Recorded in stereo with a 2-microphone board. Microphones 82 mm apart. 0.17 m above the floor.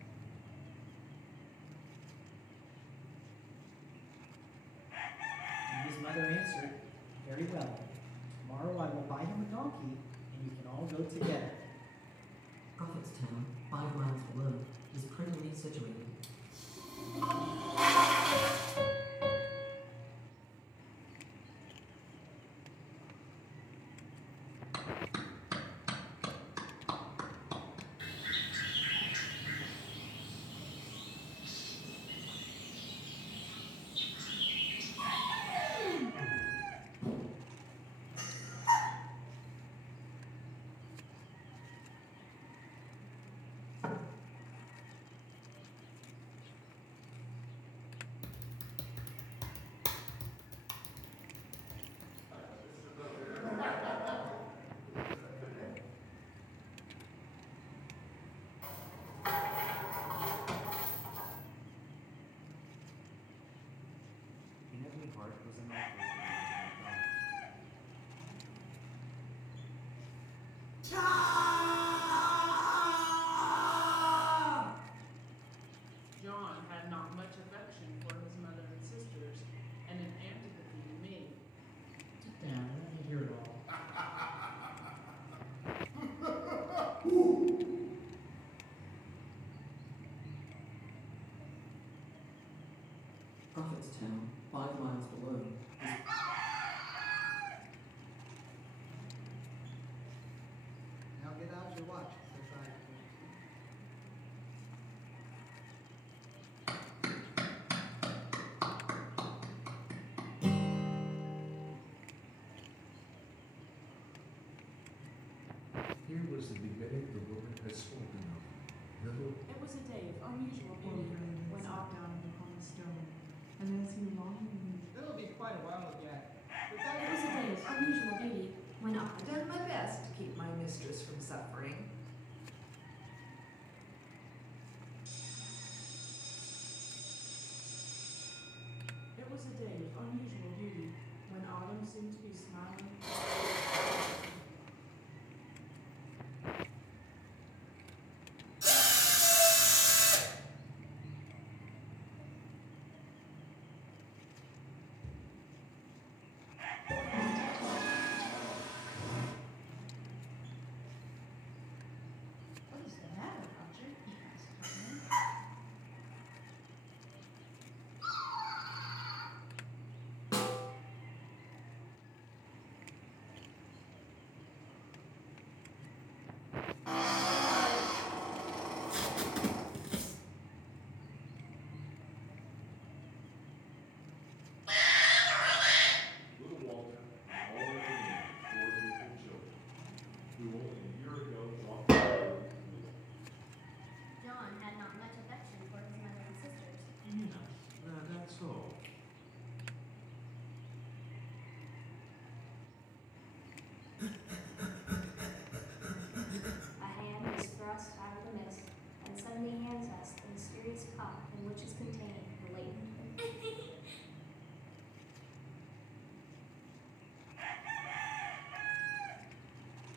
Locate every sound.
5.7 s a man speaking: 30° left (ahead or behind), 1.9 m
11.2 s a snare drum: 85° left, 2.5 m
12.8 s a man speaking: 40° right (ahead or behind), 1.4 m
16.2 s a toilet flushing: 5° right (ahead or behind), 0.6 m
18.3 s a piano: 15° right (ahead or behind), 1.6 m
24.7 s a clap: 40° right (ahead or behind), 1.1 m
28.0 s a bird: 75° left (ahead or behind), 1.8 m
35.0 s crushing: 30° left (ahead or behind), 1.9 m
38.2 s breathing: 75° left (ahead or behind), 2 m
43.8 s knocking: 25° right (ahead or behind), 1.0 m
48.2 s typing on a keyboard: 55° left (ahead or behind), 0.6 m
52.3 s laughter: 15° right (ahead or behind), 2.5 m
58.6 s a rattle: 15° left (ahead or behind), 1.2 m
60.5 s a gunshot: centre (ahead or behind), 0.6 m
64.7 s a man speaking: 20° right (ahead or behind), 1.0 m
70.8 s a scream: 45° left (ahead or behind), 2 m
76.2 s a woman speaking: 20° right (ahead or behind), 1.3 m
82.2 s a man speaking: 50° left (ahead or behind), 2.5 m
83.7 s laughter: 65° left (ahead or behind), 2.5 m
87.0 s a shout: 40° left (ahead or behind), 2.5 m
93.5 s a man speaking: 35° left (ahead or behind), 3 m
96.0 s laughter: 5° right (ahead or behind), 3 m
101.2 s a man speaking: 10° right (ahead or behind), 1.4 m
106.7 s a clap: 35° right (ahead or behind), 1.1 m
110.4 s a guitar: 10° right (ahead or behind), 0.9 m
116.1 s a man speaking: 10° left (ahead or behind), 1.7 m
119.5 s a woman speaking: 30° right (ahead or behind), 1.1 m
120.8 s a woman speaking: 25° left (ahead or behind), 1.6 m
124.9 s a woman speaking: 35° right (ahead or behind), 1.5 m
127.0 s a woman speaking: 5° left (ahead or behind), 1.6 m
129.1 s a woman speaking: 25° right (ahead or behind), 1.4 m
135.1 s a bell: 25° right (ahead or behind), 2.5 m
139.2 s a woman speaking: 50° left (ahead or behind), 2.5 m
143.0 s a sliding door: 5° left (ahead or behind), 0.8 m
148.6 s a drill: 45° right (ahead or behind), 0.9 m
155.0 s a thud: 35° right (ahead or behind), 1.5 m
156.9 s a toilet flushing: 65° left (ahead or behind), 2.5 m
162.7 s a woman speaking: 50° left (ahead or behind), 2.5 m
164.6 s breathing: 25° left (ahead or behind), 1.5 m
168.0 s laughter: 65° left (ahead or behind), 2.5 m
170.3 s a snare drum: 45° left (ahead or behind), 1.0 m
176.9 s a drill: 15° left (ahead or behind), 1.6 m
178.6 s tape being pulled: 10° right (ahead or behind), 0.9 m
184.7 s a shout: 20° right (ahead or behind), 2 m
186.4 s a man speaking: 15° left (ahead or behind), 3 m
191.9 s a gunshot: 15° right (ahead or behind), 0.8 m
194.2 s a woman speaking: 25° left (ahead or behind), 1.4 m
197.0 s a man speaking: 10° right (ahead or behind), 1.4 m
198.8 s a finger snap: 20° left (ahead or behind), 1.0 m
204.0 s breathing: 25° right (ahead or behind), 0.8 m
206.8 s a woman speaking: 35° left (ahead or behind), 1.5 m
213.2 s a giggle: 30° right (ahead or behind), 1.4 m